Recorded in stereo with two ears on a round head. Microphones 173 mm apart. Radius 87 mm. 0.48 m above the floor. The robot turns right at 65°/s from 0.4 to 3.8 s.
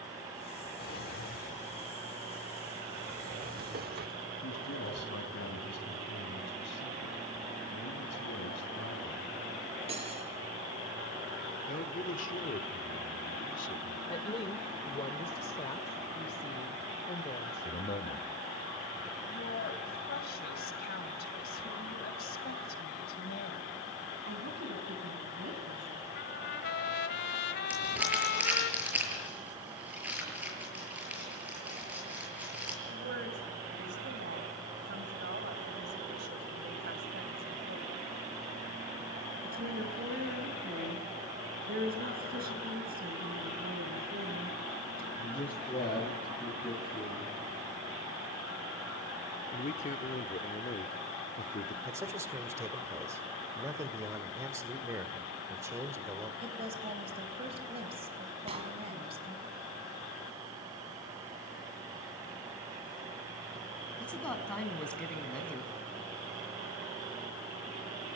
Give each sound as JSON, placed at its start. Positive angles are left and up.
{"t": 0.8, "sound": "a drawer", "azimuth_deg": 75, "distance_m": 0.8}
{"t": 4.4, "sound": "a man speaking", "side_deg": 75, "distance_m": 3.5}
{"t": 9.9, "sound": "cutlery clinking", "side_deg": -35, "distance_m": 5.0}
{"t": 11.7, "sound": "a man speaking", "side_deg": 45, "distance_m": 1.6}
{"t": 14.1, "sound": "a woman speaking", "side_deg": 30, "distance_m": 1.3}
{"t": 17.6, "sound": "a man speaking", "side_deg": 35, "distance_m": 1.5}
{"t": 19.2, "sound": "a woman speaking", "side_deg": 55, "distance_m": 3.0}
{"t": 24.3, "sound": "a woman speaking", "side_deg": -65, "distance_m": 4.0}
{"t": 26.1, "sound": "a trumpet", "side_deg": 55, "distance_m": 2.0}
{"t": 27.7, "sound": "crumpling", "side_deg": -10, "distance_m": 7.5}
{"t": 32.9, "sound": "a woman speaking", "side_deg": -55, "distance_m": 3.0}
{"t": 39.4, "sound": "a woman speaking", "side_deg": -50, "distance_m": 5.5}
{"t": 45.1, "sound": "a man speaking", "side_deg": 10, "distance_m": 7.5}
{"t": 49.5, "sound": "a man speaking", "side_deg": 40, "distance_m": 0.9}
{"t": 51.9, "sound": "a man speaking", "side_deg": -15, "distance_m": 1.6}
{"t": 56.4, "sound": "a woman speaking", "side_deg": -30, "distance_m": 3.5}
{"t": 58.5, "sound": "an explosion", "side_deg": -30, "distance_m": 3.0}
{"t": 64.0, "sound": "a woman speaking", "side_deg": 5, "distance_m": 3.5}